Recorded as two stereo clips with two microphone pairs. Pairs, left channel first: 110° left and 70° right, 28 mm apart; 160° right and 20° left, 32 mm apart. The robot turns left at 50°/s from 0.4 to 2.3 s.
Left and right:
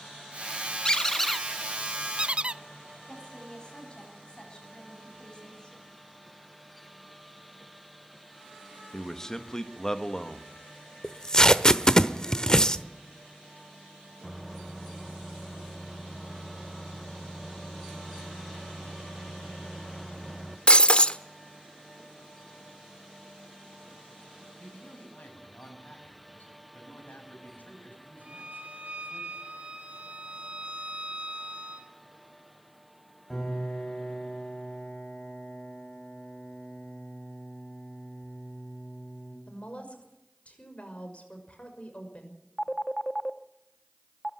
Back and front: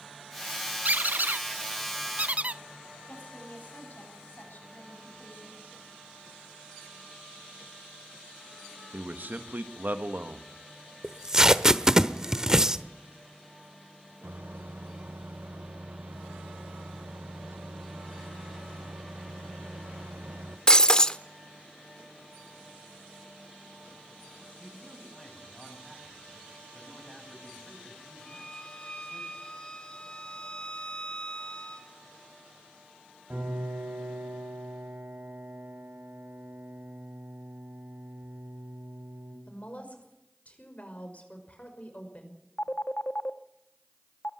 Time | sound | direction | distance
0.8 | a squeak | 50° left | 0.6 m
3.1 | a woman speaking | 170° left | 9 m
8.9 | a man speaking | 40° left | 1.7 m
11.0 | tape being pulled | 75° left | 1.0 m
14.2 | a microwave | 20° left | 1.0 m
20.7 | breaking glass | 140° left | 1.1 m
24.6 | a man speaking | 110° left | 6.5 m
28.2 | a violin | 105° right | 2.5 m
33.3 | a piano | 35° left | 7 m
39.5 | a woman speaking | 155° left | 6 m
42.6 | a phone ringing | 170° right | 1.0 m